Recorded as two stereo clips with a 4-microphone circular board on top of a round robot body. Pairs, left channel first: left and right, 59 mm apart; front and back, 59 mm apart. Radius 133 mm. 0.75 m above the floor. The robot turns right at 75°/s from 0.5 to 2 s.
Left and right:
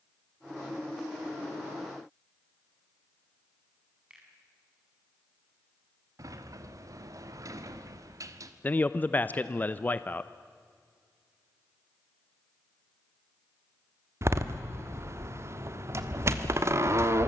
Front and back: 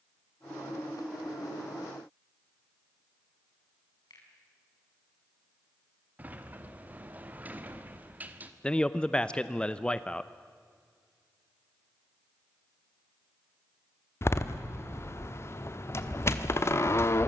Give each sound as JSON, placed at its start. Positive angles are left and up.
{"t": 4.1, "sound": "a finger snap", "azimuth_deg": -15, "distance_m": 5.5}
{"t": 6.2, "sound": "a sliding door", "azimuth_deg": -120, "distance_m": 1.4}
{"t": 8.6, "sound": "a man speaking", "azimuth_deg": 60, "distance_m": 0.8}
{"t": 14.2, "sound": "a door slam", "azimuth_deg": -45, "distance_m": 1.2}